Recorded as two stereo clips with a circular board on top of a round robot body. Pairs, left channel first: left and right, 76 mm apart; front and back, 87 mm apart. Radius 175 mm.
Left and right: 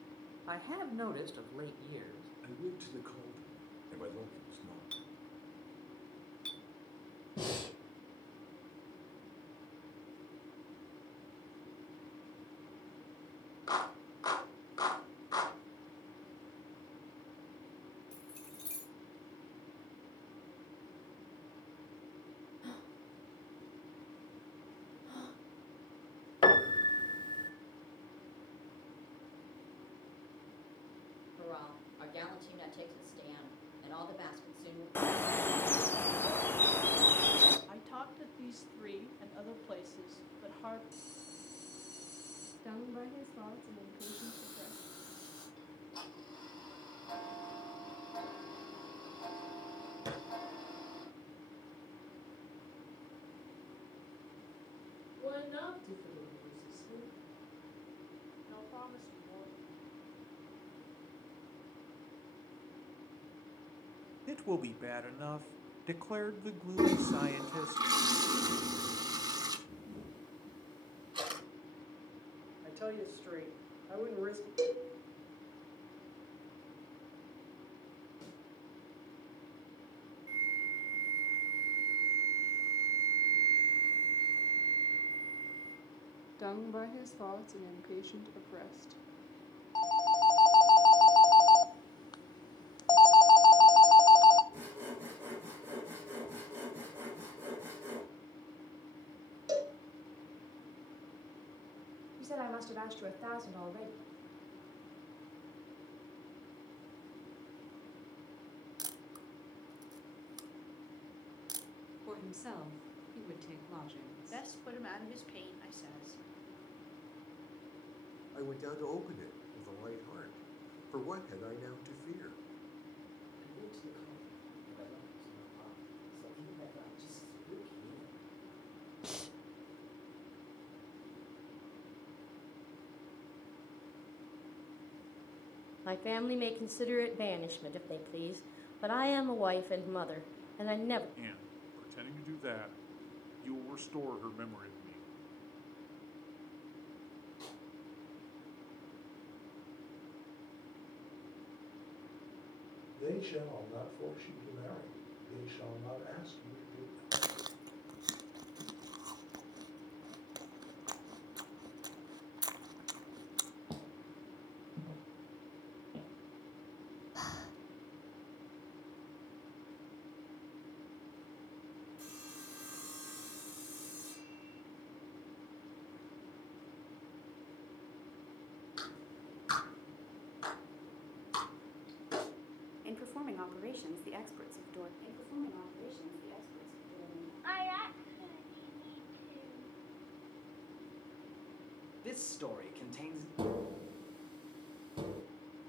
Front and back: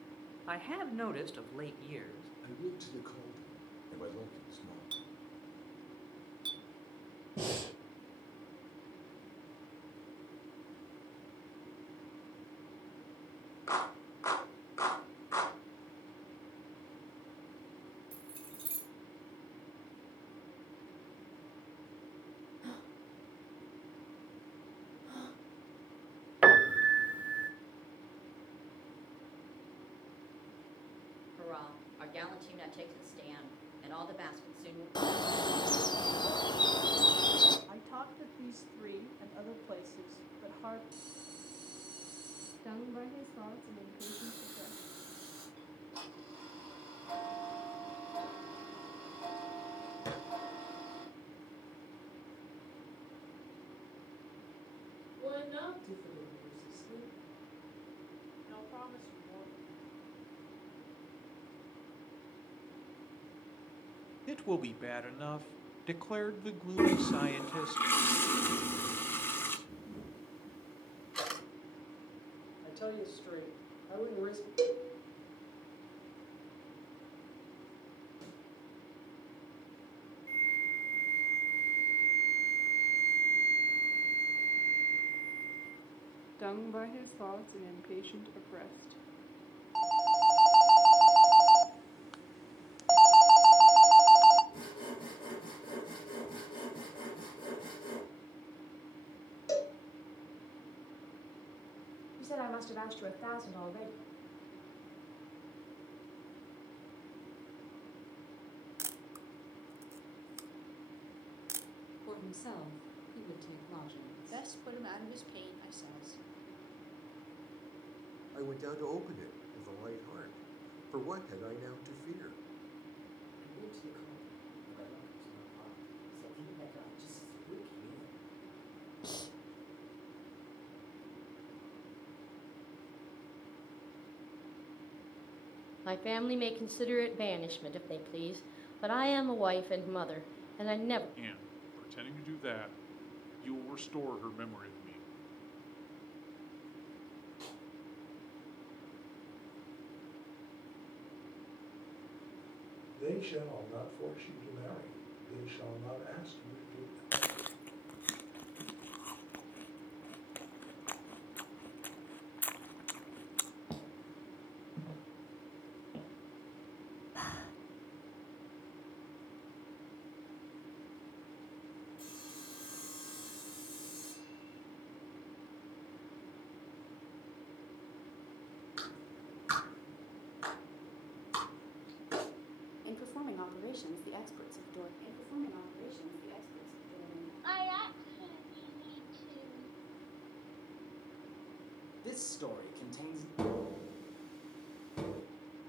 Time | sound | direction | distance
0.5 | a man speaking | 110° right | 1.1 m
2.4 | a man speaking | 30° right | 2.5 m
4.9 | a clink | 165° left | 0.7 m
7.4 | breathing | 120° left | 6.5 m
13.7 | a clap | 60° left | 1.8 m
18.1 | keys jangling | 170° left | 2.5 m
22.6 | a gasp | 120° left | 7 m
26.4 | a piano | 105° left | 1.1 m
31.4 | a woman speaking | 100° left | 2.5 m
35.0 | a bird | 30° left | 0.8 m
37.7 | a woman speaking | straight behind | 1.5 m
40.9 | a bell | 145° left | 3 m
42.6 | a woman speaking | 130° right | 1.5 m
44.0 | a hiss | 120° left | 7.5 m
45.6 | ticking | 110° left | 7 m
50.0 | a thud | 55° right | 2.5 m
55.2 | a woman speaking | 135° left | 7 m
58.5 | a woman speaking | 75° left | 2.5 m
64.3 | a man speaking | 70° right | 0.9 m
66.8 | a toilet flushing | 65° right | 1.1 m
69.7 | a camera shutter | 85° right | 4.5 m
72.6 | a woman speaking | 30° right | 2 m
74.6 | a cowbell | 130° right | 1.3 m
78.2 | a snare drum | 130° left | 6.5 m
80.3 | a flute | 55° right | 4.5 m
86.4 | a woman speaking | 65° left | 1.2 m
89.8 | a phone ringing | 90° left | 0.5 m
94.5 | sawing | 35° right | 4.5 m
99.5 | a cowbell | 55° right | 1.4 m
102.2 | a woman speaking | 55° right | 3.5 m
108.8 | a camera shutter | 120° right | 0.6 m
112.1 | a woman speaking | 10° right | 1.9 m
114.3 | a woman speaking | 160° left | 1.5 m
118.3 | a man speaking | 130° left | 1.4 m
123.4 | a man speaking | 115° left | 5.5 m
129.0 | breathing | 10° right | 1.0 m
135.8 | a woman speaking | 60° left | 1.1 m
141.2 | a man speaking | 70° right | 0.9 m
147.4 | a snare drum | 130° left | 6.5 m
153.0 | a man speaking | 115° left | 7 m
157.1 | chewing | 65° right | 0.6 m
163.7 | footsteps | 75° right | 1.0 m
167.2 | breathing | 65° left | 0.7 m
172.0 | sawing | 20° right | 3 m
178.8 | a clap | 115° left | 5 m
182.8 | a woman speaking | 30° right | 1.6 m
185.0 | a woman speaking | 130° left | 6 m
187.4 | a child speaking | 150° right | 0.5 m
192.0 | a man speaking | 20° left | 2 m
193.4 | tapping | 80° right | 0.8 m